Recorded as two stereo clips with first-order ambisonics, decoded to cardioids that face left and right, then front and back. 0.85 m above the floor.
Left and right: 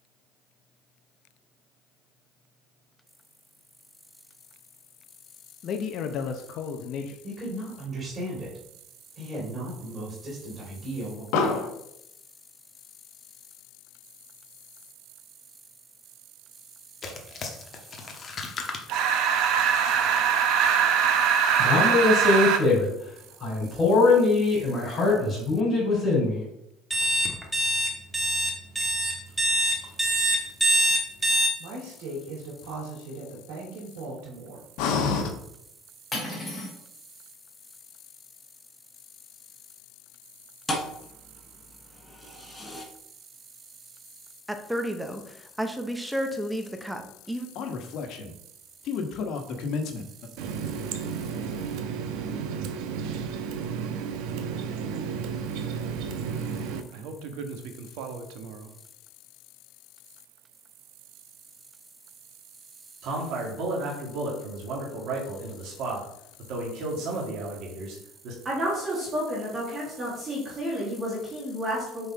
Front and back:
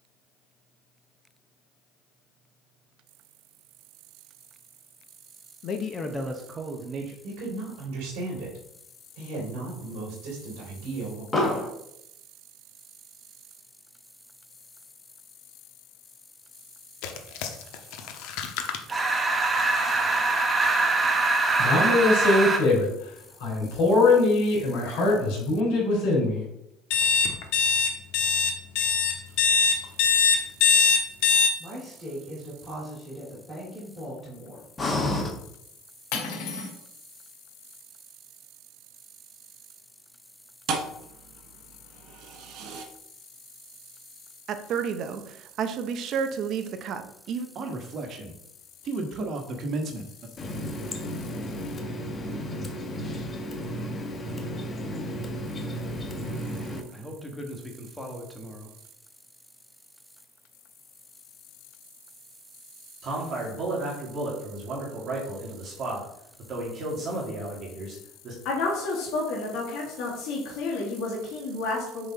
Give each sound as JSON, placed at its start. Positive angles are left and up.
{"t": 5.6, "sound": "a man speaking", "azimuth_deg": 40, "distance_m": 0.7}
{"t": 7.2, "sound": "a woman speaking", "azimuth_deg": -155, "distance_m": 2.5}
{"t": 11.3, "sound": "an explosion", "azimuth_deg": 75, "distance_m": 1.4}
{"t": 17.0, "sound": "tearing paper", "azimuth_deg": 20, "distance_m": 0.9}
{"t": 18.9, "sound": "breathing", "azimuth_deg": -110, "distance_m": 0.7}
{"t": 21.6, "sound": "a man speaking", "azimuth_deg": 10, "distance_m": 4.0}
{"t": 26.9, "sound": "an alarm clock", "azimuth_deg": -10, "distance_m": 1.1}
{"t": 31.6, "sound": "a woman speaking", "azimuth_deg": -85, "distance_m": 3.0}
{"t": 34.8, "sound": "breathing", "azimuth_deg": 75, "distance_m": 1.1}
{"t": 36.1, "sound": "cutlery clinking", "azimuth_deg": 10, "distance_m": 1.8}
{"t": 40.7, "sound": "a thud", "azimuth_deg": 170, "distance_m": 1.1}
{"t": 44.5, "sound": "a woman speaking", "azimuth_deg": -175, "distance_m": 0.6}
{"t": 47.5, "sound": "a man speaking", "azimuth_deg": 130, "distance_m": 1.1}
{"t": 50.4, "sound": "a running tap", "azimuth_deg": -70, "distance_m": 0.7}
{"t": 56.9, "sound": "a man speaking", "azimuth_deg": -85, "distance_m": 1.1}
{"t": 63.0, "sound": "a man speaking", "azimuth_deg": -125, "distance_m": 2.0}
{"t": 68.5, "sound": "a woman speaking", "azimuth_deg": -20, "distance_m": 1.8}